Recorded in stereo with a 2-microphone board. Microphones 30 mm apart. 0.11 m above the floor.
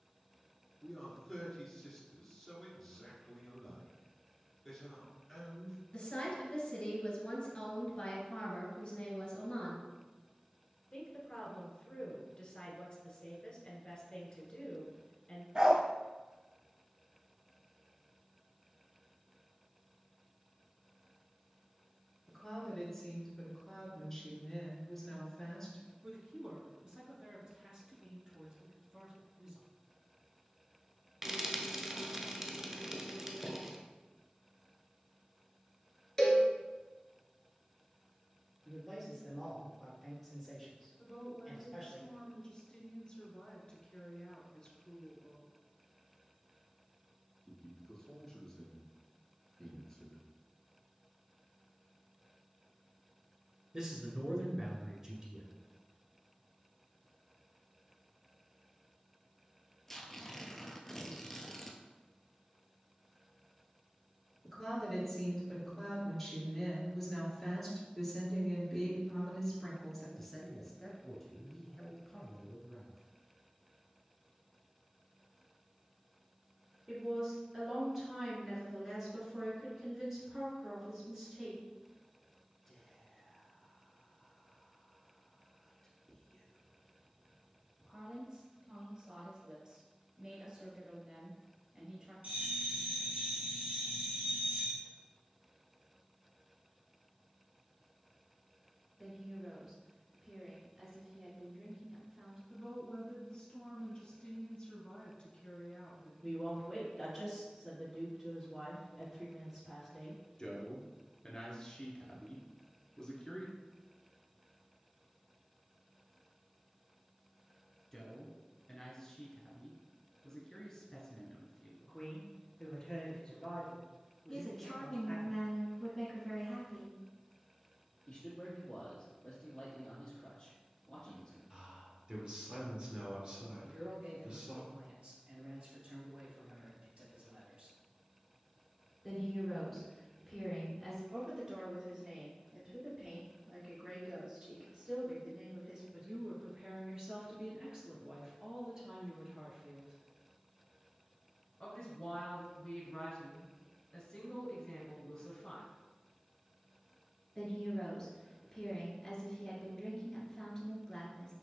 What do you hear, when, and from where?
0.8 s a man speaking: centre (ahead or behind), 1.7 m
5.9 s a woman speaking: 35° left (ahead or behind), 1.5 m
10.9 s a woman speaking: 30° left (ahead or behind), 1.3 m
15.6 s a dog barking: 25° right (ahead or behind), 0.6 m
22.3 s a woman speaking: 10° left (ahead or behind), 1.6 m
26.0 s a man speaking: 30° right (ahead or behind), 1.2 m
31.2 s frying: 15° right (ahead or behind), 0.6 m
36.2 s a cowbell: 10° left (ahead or behind), 1.1 m
38.6 s a man speaking: 5° right (ahead or behind), 1.9 m
41.0 s a woman speaking: 25° left (ahead or behind), 1.3 m
47.5 s a man speaking: 10° left (ahead or behind), 1.5 m
53.7 s a man speaking: 25° right (ahead or behind), 1.2 m
59.9 s tearing paper: 10° left (ahead or behind), 0.6 m
64.4 s a woman speaking: centre (ahead or behind), 2 m
70.2 s a man speaking: 10° left (ahead or behind), 1.1 m
76.9 s a woman speaking: 15° right (ahead or behind), 1.8 m
82.7 s whispering: 15° left (ahead or behind), 1.3 m
87.9 s a woman speaking: 35° right (ahead or behind), 1.5 m
92.2 s a bell: 55° right (ahead or behind), 1.5 m
99.0 s a woman speaking: 20° right (ahead or behind), 1.3 m
102.5 s a woman speaking: 30° left (ahead or behind), 1.4 m
106.2 s a woman speaking: 10° right (ahead or behind), 2 m
110.4 s a man speaking: 20° left (ahead or behind), 1.4 m
117.9 s a man speaking: 20° left (ahead or behind), 1.2 m
121.8 s a man speaking: 25° left (ahead or behind), 1.7 m
124.3 s a woman speaking: centre (ahead or behind), 1.5 m
128.1 s a man speaking: 20° left (ahead or behind), 1.9 m
131.5 s a man speaking: 40° right (ahead or behind), 1.8 m
133.6 s a man speaking: 50° right (ahead or behind), 2 m
139.0 s a woman speaking: centre (ahead or behind), 1.7 m
141.1 s a woman speaking: 30° right (ahead or behind), 2.0 m
145.9 s a woman speaking: 30° right (ahead or behind), 2 m
151.6 s a woman speaking: 20° left (ahead or behind), 1.2 m
157.3 s a woman speaking: 15° left (ahead or behind), 1.5 m